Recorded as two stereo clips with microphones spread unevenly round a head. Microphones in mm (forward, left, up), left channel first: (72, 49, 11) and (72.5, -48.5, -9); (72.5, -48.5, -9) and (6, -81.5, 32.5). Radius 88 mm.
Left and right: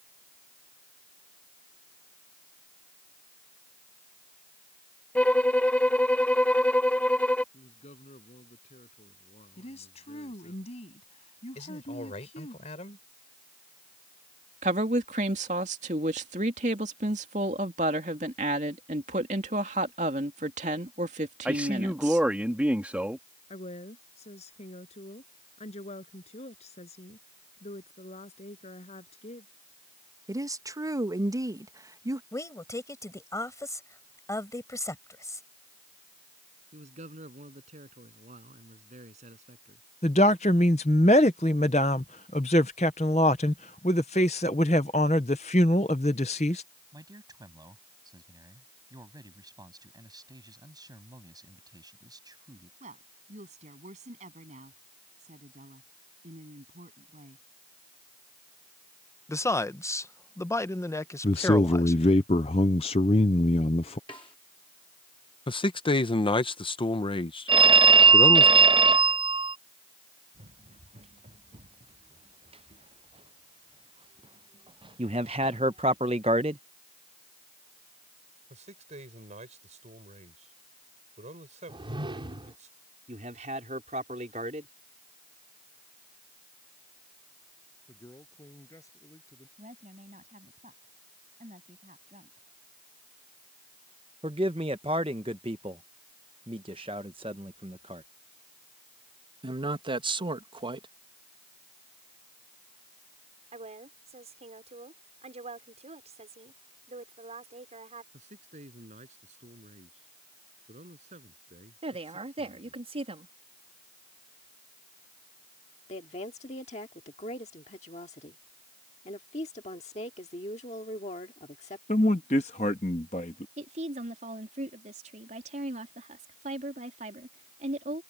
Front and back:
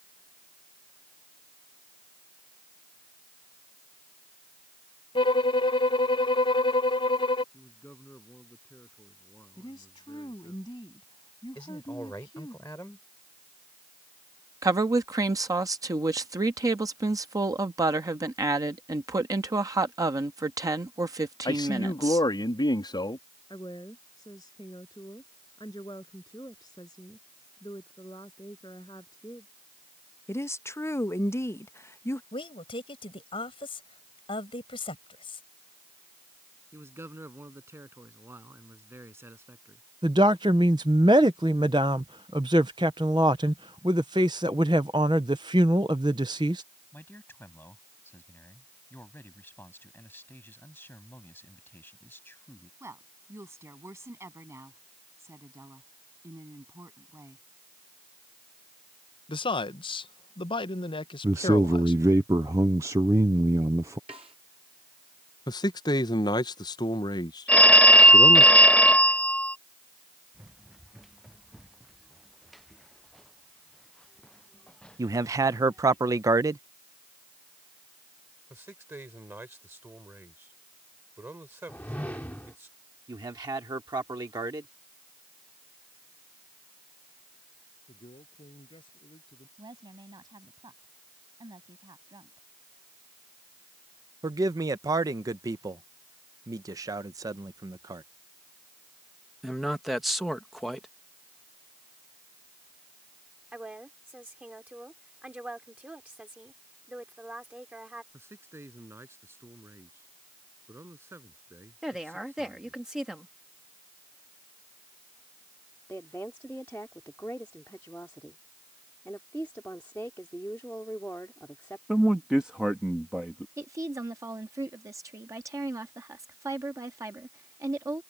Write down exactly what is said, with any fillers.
He was governor of one of the territories. Wow. It is true, indeed. You Isn't it all right, Uncle Adam? Cover with cream sauce to which three tablespoonsful of butter have been added and put into a hot oven for ten or fifteen minutes. I see minutes. You glory in being so. I will, says King O'Toole, and you're welcome to it, says he, though it's the last acre I have to give. It is true, indeed. You. We will take it to the office of the preceptress. He was governor of one of the territories a while and was very satisfactory. The doctor means medically, madame, observed Captain Lawton, with a face that would have honored the funeral of the deceased. My dear Twemlow, says Canary, your ready response to Anastasia's unceremonious invitation is truly... Well, you'll stare worse than ever now, said Adela, in an important way. Besides, the bite in the neck is paralyzing. The silvery vapor hung serenely on the floor. For six days and nights the storm raged. But almost... You have had her properly guarded? For six days and nights the storm raged. But on the seventh, it's... You have had her properly guarded? The girl clung desperately to the... Wesner may not have the pluck, unless he's half drunk. Forgive me at parting, good people, Mitya shouted suddenly from the cart. I'm not that sort, quite. I will, says King O'Toole, and you're welcome to it, says he, though it's the last acre I have. For six days and nights the storm raged, but on the seventh day... There they are, there, you can see them. They advanced to the attack with the greatest impetuosity, and a feast upon snake is the usual reward of accept. Somewhat disheartened by the... It feeds on the fallen fruit of this tree by tearing off the husk, fiber by fiber, and it all...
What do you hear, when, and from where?
5.2 s a violin: 15° left
7.5 s a man speaking: 105° left
9.6 s a woman speaking: 90° left
11.6 s a man speaking: 105° left
14.6 s a woman speaking: 120° right
21.4 s a man speaking: 10° right
23.5 s a woman speaking: 90° left
30.3 s a woman speaking: 30° right
32.3 s a woman speaking: 35° left
36.7 s a man speaking: 100° right
40.0 s a woman speaking: 140° left
46.9 s a man speaking: 40° right
52.8 s a woman speaking: 105° right
59.3 s a man speaking: 30° left
61.2 s a man speaking: 125° left
64.1 s a snare drum: 155° left
65.5 s a man speaking: 55° left
67.5 s a phone ringing: 55° right
70.3 s running footsteps: 75° right; by 76.0 s 45° right
75.0 s a man speaking: 145° right
78.5 s a man speaking: 100° right
81.7 s a whoosh: 50° right
83.1 s a man speaking: 125° right
87.9 s a man speaking: 35° left
89.6 s a woman speaking: 135° right
94.2 s a man speaking: 150° right
99.4 s a man speaking: 60° right
103.5 s a woman speaking: 85° right
108.1 s a man speaking: 100° right
111.8 s a woman speaking: 70° right
115.9 s a woman speaking: 110° left
121.9 s a man speaking: 120° left
123.6 s a woman speaking: 110° right